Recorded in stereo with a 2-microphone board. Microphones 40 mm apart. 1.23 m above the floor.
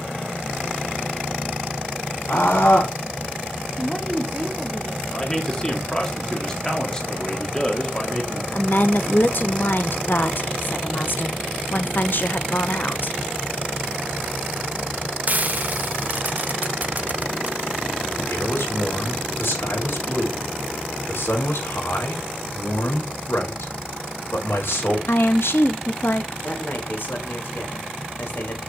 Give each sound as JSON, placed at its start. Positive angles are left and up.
{"t": 2.3, "sound": "a scream", "side_deg": 70, "distance_m": 3.5}
{"t": 3.8, "sound": "a woman speaking", "side_deg": 0, "distance_m": 1.5}
{"t": 5.1, "sound": "a man speaking", "side_deg": 15, "distance_m": 2.5}
{"t": 8.5, "sound": "a woman speaking", "side_deg": 55, "distance_m": 1.1}
{"t": 15.3, "sound": "frying", "side_deg": -45, "distance_m": 0.6}
{"t": 18.2, "sound": "a man speaking", "side_deg": 80, "distance_m": 4.0}
{"t": 25.1, "sound": "a woman speaking", "side_deg": 75, "distance_m": 1.2}
{"t": 26.4, "sound": "a man speaking", "side_deg": 60, "distance_m": 3.5}